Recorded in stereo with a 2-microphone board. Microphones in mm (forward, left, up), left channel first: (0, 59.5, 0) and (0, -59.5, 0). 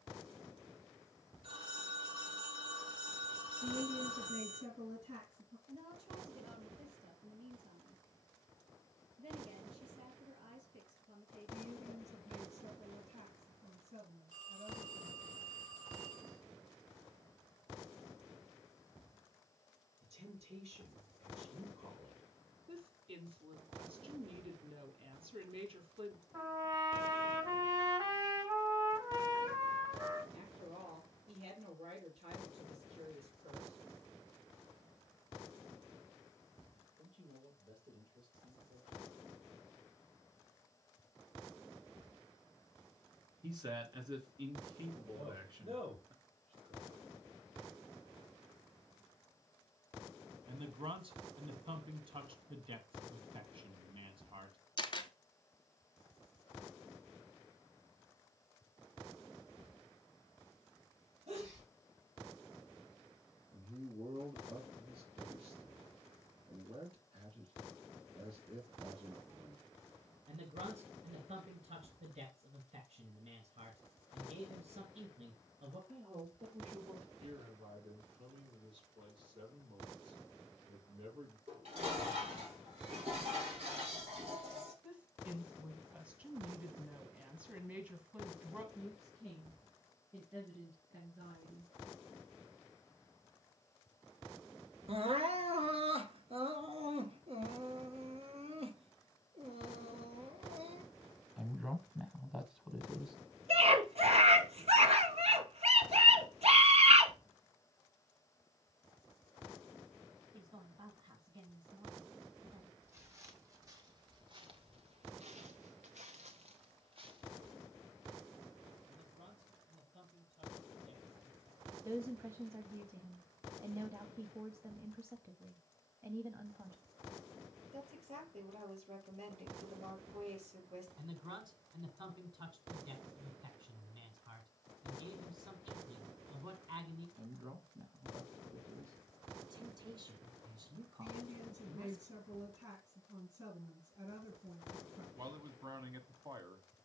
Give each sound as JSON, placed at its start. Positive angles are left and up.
{"t": 1.4, "sound": "a phone ringing", "side_deg": -45, "distance_m": 2.0}
{"t": 3.6, "sound": "a woman speaking", "side_deg": -50, "distance_m": 3.0}
{"t": 5.7, "sound": "a woman speaking", "side_deg": -50, "distance_m": 4.0}
{"t": 11.5, "sound": "a woman speaking", "side_deg": -70, "distance_m": 3.0}
{"t": 14.3, "sound": "a phone ringing", "side_deg": -40, "distance_m": 3.5}
{"t": 20.0, "sound": "a woman speaking", "side_deg": -55, "distance_m": 4.0}
{"t": 22.7, "sound": "a woman speaking", "side_deg": -50, "distance_m": 1.9}
{"t": 26.3, "sound": "a trumpet", "side_deg": -25, "distance_m": 1.9}
{"t": 30.3, "sound": "a woman speaking", "side_deg": -55, "distance_m": 4.0}
{"t": 37.0, "sound": "a man speaking", "side_deg": -40, "distance_m": 5.0}
{"t": 43.4, "sound": "a man speaking", "side_deg": -35, "distance_m": 2.5}
{"t": 45.1, "sound": "a man speaking", "side_deg": -60, "distance_m": 4.0}
{"t": 50.5, "sound": "a man speaking", "side_deg": -50, "distance_m": 1.7}
{"t": 54.8, "sound": "a camera shutter", "side_deg": 40, "distance_m": 0.9}
{"t": 61.3, "sound": "a sneeze", "side_deg": -60, "distance_m": 5.0}
{"t": 63.5, "sound": "a man speaking", "side_deg": -45, "distance_m": 3.0}
{"t": 70.3, "sound": "a man speaking", "side_deg": -65, "distance_m": 2.5}
{"t": 75.9, "sound": "a woman speaking", "side_deg": -55, "distance_m": 4.5}
{"t": 77.2, "sound": "a man speaking", "side_deg": -45, "distance_m": 4.5}
{"t": 81.5, "sound": "dishes clattering", "side_deg": -55, "distance_m": 5.5}
{"t": 84.8, "sound": "a woman speaking", "side_deg": -10, "distance_m": 1.5}
{"t": 88.8, "sound": "a woman speaking", "side_deg": -25, "distance_m": 4.0}
{"t": 94.9, "sound": "crying", "side_deg": -55, "distance_m": 1.0}
{"t": 101.4, "sound": "a woman speaking", "side_deg": -5, "distance_m": 1.4}
{"t": 103.5, "sound": "a scream", "side_deg": -60, "distance_m": 2.0}
{"t": 110.3, "sound": "a woman speaking", "side_deg": -40, "distance_m": 2.5}
{"t": 112.8, "sound": "footsteps", "side_deg": -20, "distance_m": 2.0}
{"t": 118.9, "sound": "a man speaking", "side_deg": -60, "distance_m": 6.5}
{"t": 121.8, "sound": "a woman speaking", "side_deg": -20, "distance_m": 1.0}
{"t": 127.7, "sound": "a woman speaking", "side_deg": -55, "distance_m": 5.0}
{"t": 131.0, "sound": "a man speaking", "side_deg": -40, "distance_m": 2.0}
{"t": 137.2, "sound": "a woman speaking", "side_deg": -25, "distance_m": 1.9}
{"t": 139.4, "sound": "a woman speaking", "side_deg": -40, "distance_m": 1.4}
{"t": 141.0, "sound": "a woman speaking", "side_deg": -30, "distance_m": 4.5}
{"t": 145.2, "sound": "a man speaking", "side_deg": -35, "distance_m": 1.2}